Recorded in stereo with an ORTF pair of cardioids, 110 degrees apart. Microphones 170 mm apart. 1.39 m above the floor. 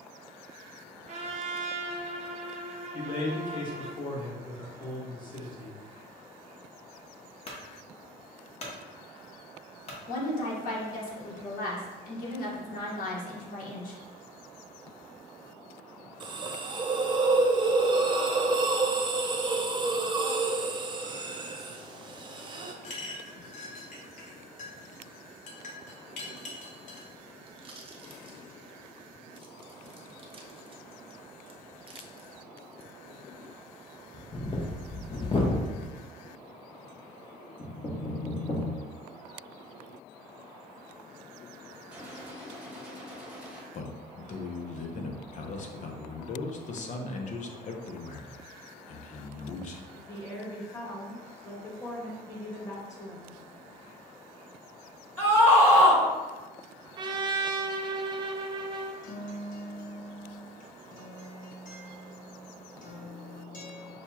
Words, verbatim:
He laid the case before him with a cold lucidity. One who died fighting desperately to the last, and giving up his nine lives inch by inch. The sun enters everywhere, and he moves. The air be found, let the coordinate be given back to him.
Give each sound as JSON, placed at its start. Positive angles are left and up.
{"t": 1.1, "sound": "a trumpet", "azimuth_deg": -45, "distance_m": 0.8}
{"t": 2.9, "sound": "a man speaking", "azimuth_deg": 30, "distance_m": 1.6}
{"t": 7.5, "sound": "a clunk", "azimuth_deg": 35, "distance_m": 1.1}
{"t": 10.1, "sound": "a woman speaking", "azimuth_deg": 55, "distance_m": 1.4}
{"t": 16.2, "sound": "a hiss", "azimuth_deg": -30, "distance_m": 0.6}
{"t": 22.8, "sound": "a clink", "azimuth_deg": 50, "distance_m": 1.0}
{"t": 27.5, "sound": "a pop", "azimuth_deg": -35, "distance_m": 0.7}
{"t": 34.1, "sound": "breathing", "azimuth_deg": 30, "distance_m": 0.8}
{"t": 37.6, "sound": "knocking", "azimuth_deg": 35, "distance_m": 1.7}
{"t": 41.9, "sound": "a gunshot", "azimuth_deg": -5, "distance_m": 1.2}
{"t": 43.7, "sound": "a man speaking", "azimuth_deg": 50, "distance_m": 0.8}
{"t": 49.9, "sound": "a woman speaking", "azimuth_deg": 20, "distance_m": 1.8}
{"t": 55.2, "sound": "a scream", "azimuth_deg": 15, "distance_m": 1.6}
{"t": 57.0, "sound": "a trumpet", "azimuth_deg": -30, "distance_m": 0.5}
{"t": 59.0, "sound": "a guitar", "azimuth_deg": 55, "distance_m": 1.0}